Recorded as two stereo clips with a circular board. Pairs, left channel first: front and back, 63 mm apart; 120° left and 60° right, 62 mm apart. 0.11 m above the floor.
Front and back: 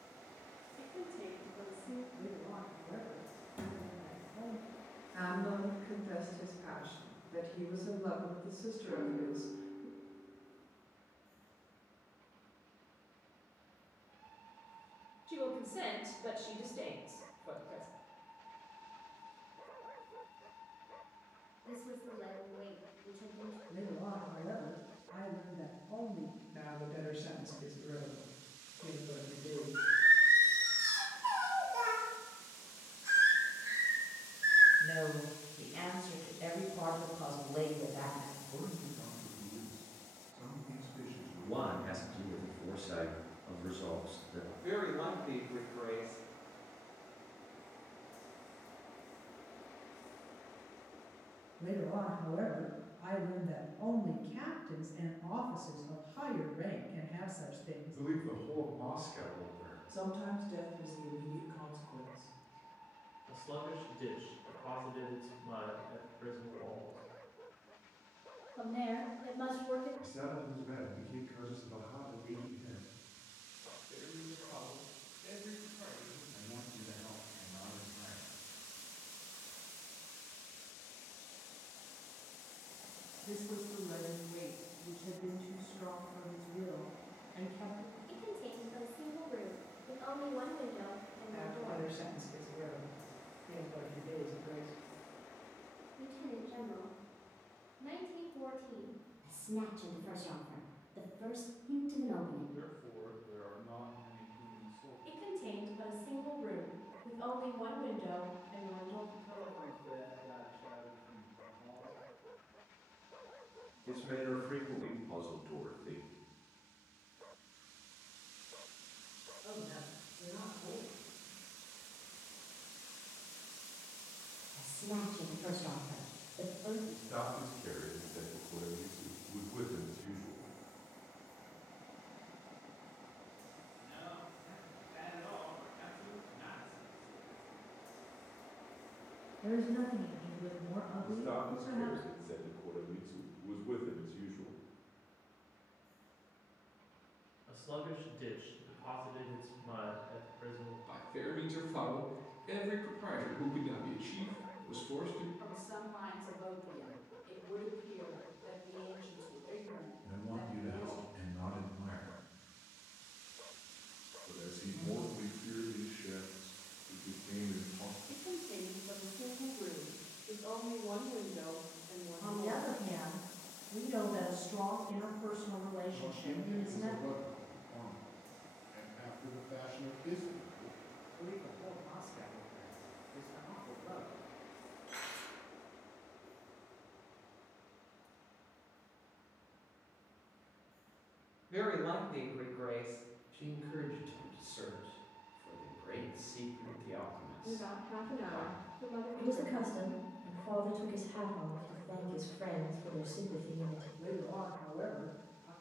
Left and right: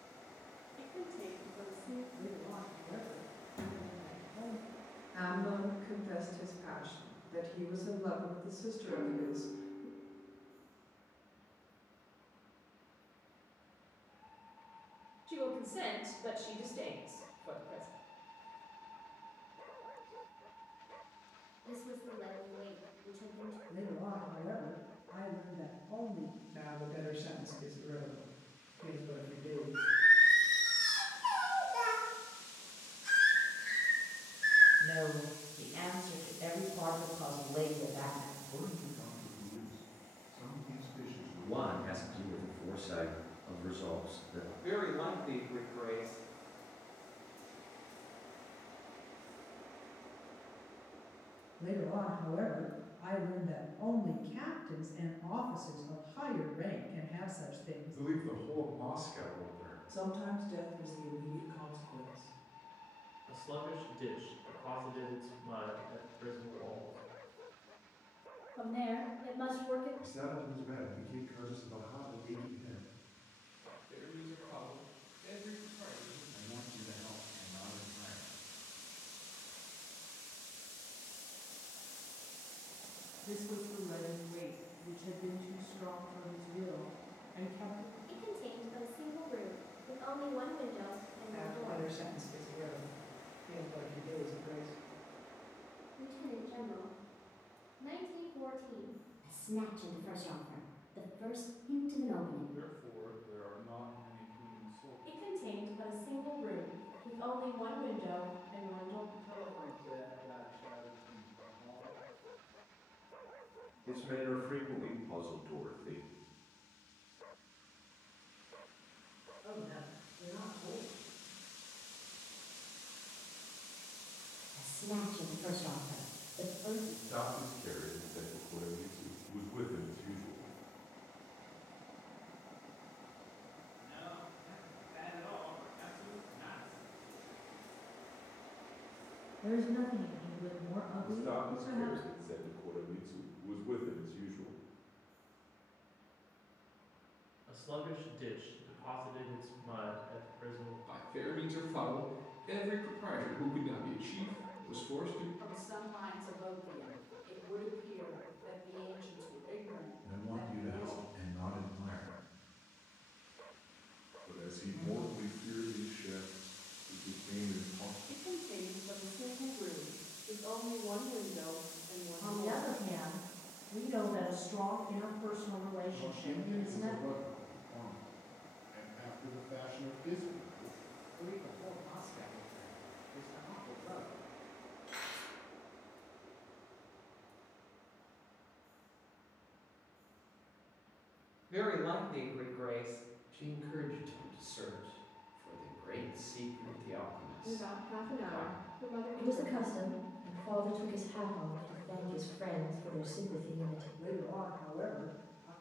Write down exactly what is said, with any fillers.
Amnon confessed his passion, that he was in love with the sister of his, She will consent, but she disdains for the present. This was the letter weight, which had been... Later on, however, I learned that only... Now the better sentence is irrelevant. In what we do. No, the answer to every part of the puzzle lay with that. According to Doctor Lewis, some of these fishes... One has to do with the foresight of results that... Very likely, with grace. Later on, however, I learned that only captains and officers of higher rank can have such things. I believe the whole of Moscow will learn. Sometimes death is the immediate consequence. A sluggish ditch deposited its mud at prison walls. From there, it must work it. He sat up in his bed and became conscious of a hot and aching head. There is a problem. Every party. I want you to help and not admire. This was the leaden weight, which had been too strong for his will, and kept it. It contained but a single room, with only one window and one door. Another sentence is irrelevant. Here's what he did as a grace. Lieutenant General, nineteen fourteen. A snatch of the first offer, the first hint of an opening. Therefore, there are not many queens sold. It contained but a single room, with only one window and one door. His manner frequently puzzled Dorothy. Oh no, you're not old. A snatch of the first offer. The first. He stopped his carriage and said before he was with him as usual. No, not bad at all. Absolutely not. There is nothing in England more ugly. He stopped his carriage and said to Koremitsu, who was with him as usual. A sluggish ditch deposited its mud at the prison. By fair means or foul, every proprietor who could not be a chief was forced to... From some lines of opium, it would appear that the ancients were ignorant. And I want you to help and not admire. But as he mortally feared these shafts, it became impossible. It contained but a single room, with only one window and one door. On the other hand, we know that a strong interpersonal relationship is necessary. And after the fashion of Disney, I believe the whole Moscow is an awful love. Very likely, Great Grace. She encouraged him to search for the great secret of the alchemist. In about half an hour, the mother... It was the custom, and Father took his hat off to thank his friends for their sympathy in it. Later on, however,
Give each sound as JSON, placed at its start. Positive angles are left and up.
{"t": 0.8, "sound": "a woman speaking", "azimuth_deg": 180, "distance_m": 1.3}
{"t": 2.1, "sound": "a woman speaking", "azimuth_deg": 55, "distance_m": 1.2}
{"t": 3.6, "sound": "a thud", "azimuth_deg": 120, "distance_m": 0.8}
{"t": 5.1, "sound": "a woman speaking", "azimuth_deg": -165, "distance_m": 1.1}
{"t": 8.9, "sound": "a piano", "azimuth_deg": -135, "distance_m": 0.7}
{"t": 15.3, "sound": "a woman speaking", "azimuth_deg": -170, "distance_m": 1.8}
{"t": 21.7, "sound": "a woman speaking", "azimuth_deg": -170, "distance_m": 1.1}
{"t": 23.7, "sound": "a woman speaking", "azimuth_deg": -65, "distance_m": 1.4}
{"t": 26.5, "sound": "a man speaking", "azimuth_deg": -110, "distance_m": 1.6}
{"t": 29.7, "sound": "singing", "azimuth_deg": -160, "distance_m": 0.6}
{"t": 34.8, "sound": "a woman speaking", "azimuth_deg": -90, "distance_m": 1.3}
{"t": 38.4, "sound": "a man speaking", "azimuth_deg": 165, "distance_m": 1.5}
{"t": 41.4, "sound": "a man speaking", "azimuth_deg": 100, "distance_m": 1.2}
{"t": 44.6, "sound": "a woman speaking", "azimuth_deg": 180, "distance_m": 1.4}
{"t": 51.6, "sound": "a woman speaking", "azimuth_deg": -140, "distance_m": 2.0}
{"t": 57.9, "sound": "a man speaking", "azimuth_deg": -145, "distance_m": 1.4}
{"t": 59.9, "sound": "a woman speaking", "azimuth_deg": 155, "distance_m": 1.1}
{"t": 63.3, "sound": "a man speaking", "azimuth_deg": 35, "distance_m": 1.3}
{"t": 68.6, "sound": "a woman speaking", "azimuth_deg": 60, "distance_m": 1.7}
{"t": 70.0, "sound": "a man speaking", "azimuth_deg": 120, "distance_m": 1.5}
{"t": 73.6, "sound": "a man speaking", "azimuth_deg": 85, "distance_m": 1.8}
{"t": 76.3, "sound": "a man speaking", "azimuth_deg": -165, "distance_m": 1.5}
{"t": 83.2, "sound": "a woman speaking", "azimuth_deg": -65, "distance_m": 1.2}
{"t": 88.1, "sound": "a woman speaking", "azimuth_deg": 55, "distance_m": 1.5}
{"t": 91.3, "sound": "a man speaking", "azimuth_deg": -135, "distance_m": 1.3}
{"t": 96.0, "sound": "a woman speaking", "azimuth_deg": 115, "distance_m": 1.5}
{"t": 99.2, "sound": "a woman speaking", "azimuth_deg": 180, "distance_m": 1.9}
{"t": 102.5, "sound": "a man speaking", "azimuth_deg": 65, "distance_m": 1.5}
{"t": 105.0, "sound": "a woman speaking", "azimuth_deg": 85, "distance_m": 2.0}
{"t": 109.1, "sound": "a man speaking", "azimuth_deg": 55, "distance_m": 1.7}
{"t": 113.9, "sound": "a man speaking", "azimuth_deg": -100, "distance_m": 1.7}
{"t": 119.4, "sound": "a woman speaking", "azimuth_deg": -155, "distance_m": 1.6}
{"t": 124.5, "sound": "a woman speaking", "azimuth_deg": -170, "distance_m": 1.7}
{"t": 126.9, "sound": "a man speaking", "azimuth_deg": 90, "distance_m": 1.8}
{"t": 133.8, "sound": "a man speaking", "azimuth_deg": 65, "distance_m": 1.6}
{"t": 139.4, "sound": "a woman speaking", "azimuth_deg": 55, "distance_m": 1.1}
{"t": 141.0, "sound": "a man speaking", "azimuth_deg": 60, "distance_m": 1.7}
{"t": 147.5, "sound": "a man speaking", "azimuth_deg": -15, "distance_m": 1.1}
{"t": 150.9, "sound": "a man speaking", "azimuth_deg": -100, "distance_m": 1.8}
{"t": 155.4, "sound": "a woman speaking", "azimuth_deg": 5, "distance_m": 1.4}
{"t": 160.0, "sound": "a man speaking", "azimuth_deg": 50, "distance_m": 1.7}
{"t": 164.3, "sound": "a man speaking", "azimuth_deg": 65, "distance_m": 1.7}
{"t": 168.1, "sound": "a woman speaking", "azimuth_deg": 60, "distance_m": 1.7}
{"t": 172.2, "sound": "a woman speaking", "azimuth_deg": -95, "distance_m": 1.5}
{"t": 175.9, "sound": "a man speaking", "azimuth_deg": 80, "distance_m": 1.4}
{"t": 181.1, "sound": "a man speaking", "azimuth_deg": 145, "distance_m": 1.1}
{"t": 184.9, "sound": "cutlery clinking", "azimuth_deg": 15, "distance_m": 1.1}
{"t": 191.5, "sound": "a woman speaking", "azimuth_deg": -30, "distance_m": 1.2}
{"t": 193.3, "sound": "a man speaking", "azimuth_deg": 50, "distance_m": 2.0}
{"t": 197.4, "sound": "a woman speaking", "azimuth_deg": 65, "distance_m": 1.7}
{"t": 199.2, "sound": "a woman speaking", "azimuth_deg": -165, "distance_m": 1.4}
{"t": 204.0, "sound": "a woman speaking", "azimuth_deg": 75, "distance_m": 1.9}